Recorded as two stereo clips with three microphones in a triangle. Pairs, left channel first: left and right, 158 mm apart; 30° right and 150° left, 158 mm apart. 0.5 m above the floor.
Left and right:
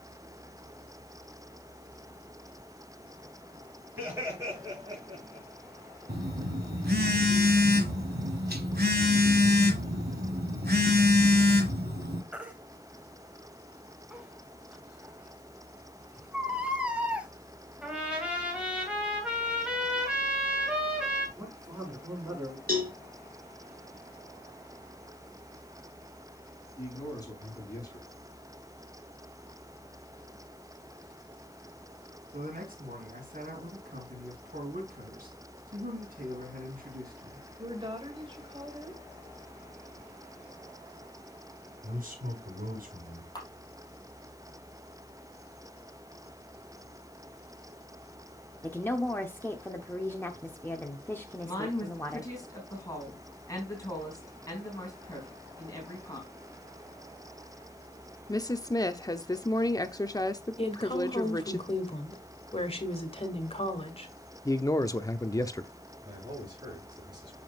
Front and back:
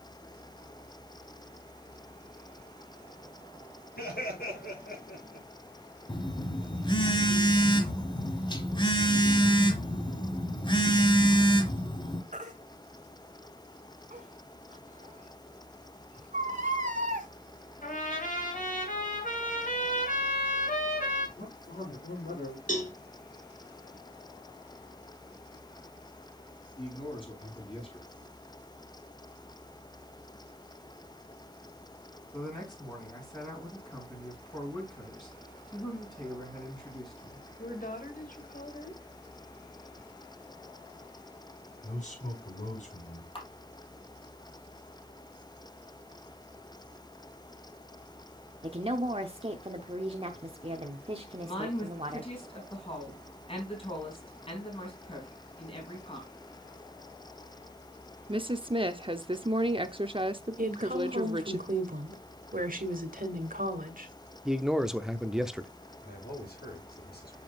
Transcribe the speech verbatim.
He ignores what happened yesterday. So the next morning, I set out with a company of poor woodcutters, to whom the tailor had introduced me. Your daughter, did you call her? No smoke arose from her. They can no more escape from the Parisian atmosphere than fish can escape Mine from the water. Mine was the prettiest of the whole, and the tallest, and the most perfect in every part. Missus Smith has this morning exercised the privilege of Richard Cleveland, where she was attending college. He ignores what happened yesterday. I have always heard, said Missus Smith.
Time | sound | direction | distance
4.0 | laughter | 15° right | 6 m
6.1 | a phone buzzing | 90° right | 1.2 m
12.3 | a baby crying | 170° right | 1.3 m
17.8 | a trumpet | 5° right | 3 m
21.4 | a man speaking | 15° right | 5.5 m
22.7 | a cowbell | 65° right | 3 m
26.8 | a man speaking | 25° left | 4.5 m
32.3 | a man speaking | 90° right | 4 m
37.6 | a woman speaking | 35° right | 2.5 m
41.8 | a man speaking | 65° right | 5 m
43.4 | a camera shutter | 25° left | 3.5 m
48.6 | a woman speaking | 155° left | 1.0 m
51.5 | a woman speaking | 20° left | 3.5 m
58.3 | a woman speaking | 135° left | 0.8 m
60.6 | a woman speaking | 135° left | 1.8 m
64.5 | a man speaking | 70° left | 0.7 m
66.0 | a man speaking | 25° right | 6.5 m